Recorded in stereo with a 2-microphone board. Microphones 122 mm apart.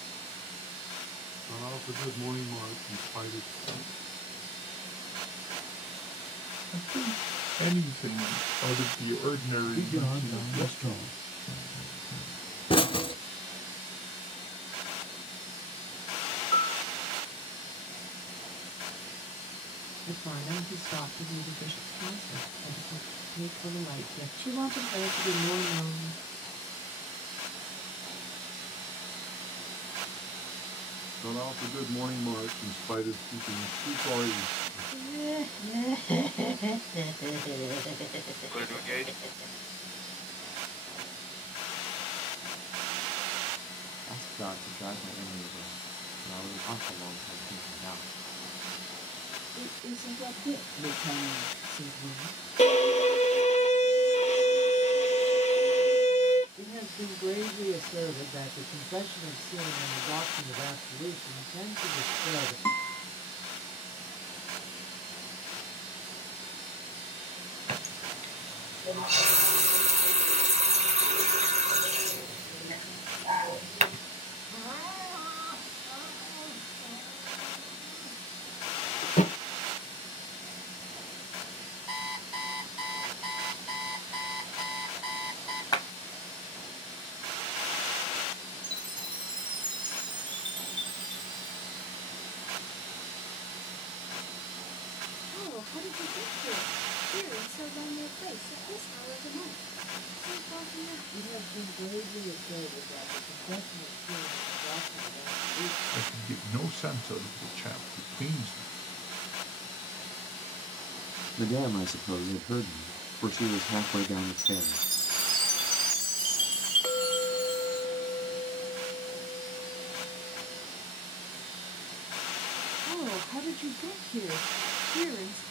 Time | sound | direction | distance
1.5 | a man speaking | 20° right (ahead or behind) | 1.6 m
3.6 | a microwave | 45° left (ahead or behind) | 1.9 m
6.7 | a man speaking | 45° left (ahead or behind) | 2.5 m
9.7 | a man speaking | 5° left (ahead or behind) | 2.5 m
11.5 | a pop | 45° left (ahead or behind) | 0.6 m
16.5 | a piano | 40° left (ahead or behind) | 2.0 m
20.1 | a woman speaking | 25° left (ahead or behind) | 1.9 m
24.4 | a woman speaking | 15° right (ahead or behind) | 1.1 m
31.2 | a man speaking | 5° right (ahead or behind) | 2 m
34.9 | laughter | 10° left (ahead or behind) | 1.2 m
38.5 | a man speaking | centre (ahead or behind) | 2.5 m
44.1 | a man speaking | 10° left (ahead or behind) | 1.1 m
49.6 | a woman speaking | 35° right (ahead or behind) | 1.2 m
52.6 | a violin | 65° left (ahead or behind) | 1.1 m
56.6 | a man speaking | 15° right (ahead or behind) | 1.1 m
62.6 | a guitar | 20° left (ahead or behind) | 1.1 m
67.7 | a running tap | 65° right (ahead or behind) | 1.7 m
74.5 | crying | 5° right (ahead or behind) | 1.9 m
79.0 | a thud | 80° left | 1.3 m
81.9 | an alarm clock | centre (ahead or behind) | 2.5 m
85.7 | a clap | 30° left (ahead or behind) | 1.5 m
88.6 | a chime | 40° right (ahead or behind) | 1.5 m
95.3 | a woman speaking | 5° left (ahead or behind) | 2.5 m
101.1 | a man speaking | 45° left (ahead or behind) | 1.7 m
105.9 | a man speaking | centre (ahead or behind) | 1.0 m
111.4 | a man speaking | 30° left (ahead or behind) | 1.1 m
114.4 | a chime | 40° left (ahead or behind) | 2 m
116.8 | a clink | 20° left (ahead or behind) | 0.6 m
122.8 | a woman speaking | 15° right (ahead or behind) | 1.0 m